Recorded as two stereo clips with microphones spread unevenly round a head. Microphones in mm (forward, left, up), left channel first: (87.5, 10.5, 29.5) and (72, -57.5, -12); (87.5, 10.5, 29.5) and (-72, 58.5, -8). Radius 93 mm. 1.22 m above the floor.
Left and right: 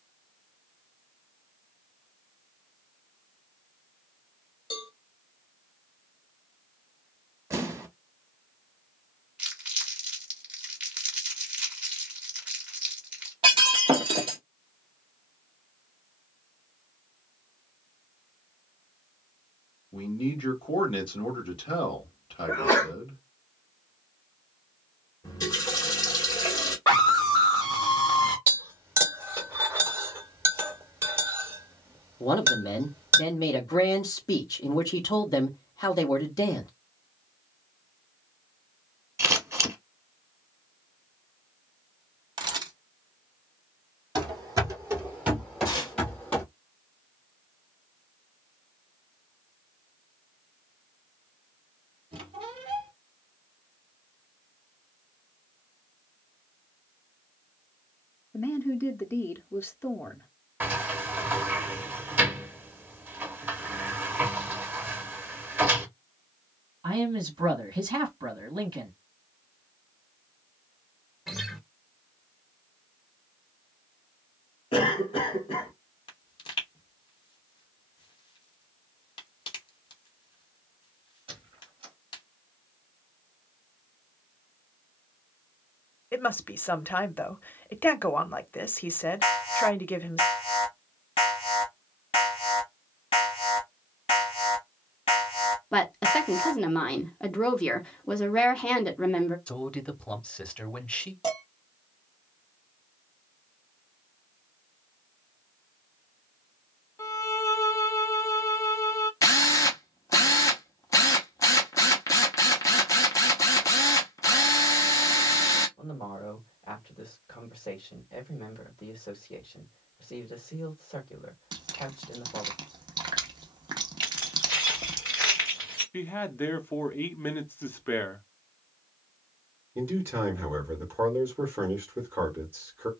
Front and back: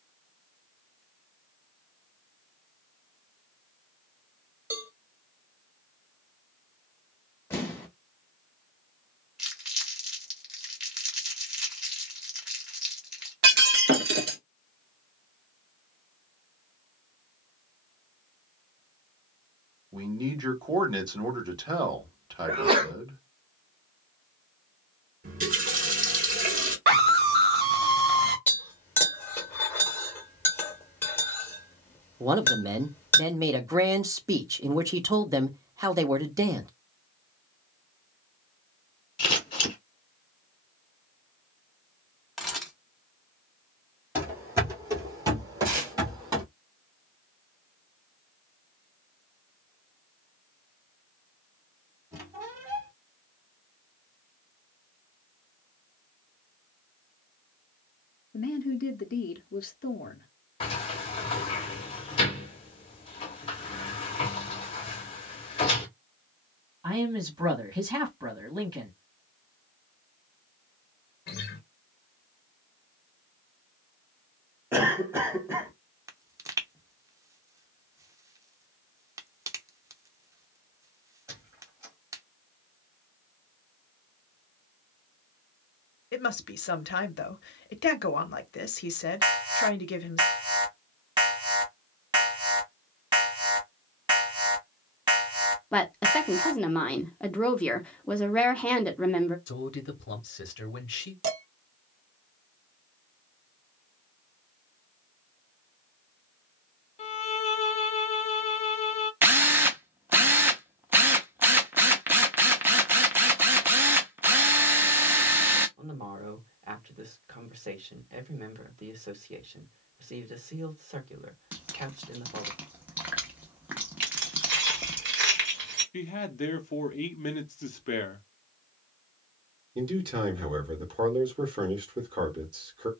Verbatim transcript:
We need your coordinates in order to tell, Tiger said. One of the men then made a grand speech in which he told them how they were to dance. The man who did the deed was Thorn. I am his brother, his half-brother, Lincoln. It must be some time, though. It can't go on like this, he said, trying to give him... But a second cousin of mine, a drovier, was a rare hand at remember. So did the plump sister when she... On the morrow, after this conversation, every member of the association received a sealed circular couched in the following. She had therefore eight minutes to spare. In due time, however, the parlors were furnished with carpets, cur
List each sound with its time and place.
4.7 s a cowbell: 85° left, 1.0 m
7.5 s an explosion: 100° right, 0.8 m
9.4 s crumpling: 50° left, 0.9 m
13.4 s breaking glass: 165° right, 0.6 m
19.9 s a man speaking: 100° left, 1.3 m
22.5 s a sneeze: 170° left, 0.8 m
25.2 s a running tap: 125° left, 1.4 m
26.9 s a scream: 160° left, 1.2 m
28.5 s tapping: 10° right, 1.0 m
32.2 s a man speaking: 140° left, 0.6 m
39.2 s scissors: 30° right, 1.0 m
42.4 s a camera shutter: 80° right, 0.8 m
44.1 s running footsteps: 100° right, 1.3 m; by 46.4 s 90° left, 1.7 m
45.6 s tearing paper: 130° left, 1.6 m
52.1 s a squeak: 115° right, 1.1 m
58.3 s a woman speaking: 5° right, 0.6 m
60.6 s a sliding door: 10° right, 0.9 m
66.8 s a man speaking: 125° right, 1.2 m
71.3 s a guitar: 5° right, 0.6 m
74.7 s a cough: 95° left, 1.4 m
76.1 s a pop: 90° left, 0.7 m
81.3 s a squeak: 115° right, 1.2 m
86.1 s a woman speaking: 10° left, 0.6 m
89.2 s an alarm: 110° left, 1.7 m
95.7 s a woman speaking: 120° right, 0.6 m
99.5 s a man speaking: 15° right, 0.8 m
101.2 s dishes clattering: 175° right, 0.9 m
107.0 s a violin: straight ahead, 0.5 m
109.2 s a drill: 155° left, 0.5 m
115.8 s a man speaking: 120° left, 1.5 m
121.5 s dripping: 100° right, 0.5 m
124.0 s keys jangling: 145° left, 1.7 m
125.9 s a man speaking: 25° right, 0.5 m
129.8 s a man speaking: 145° right, 1.0 m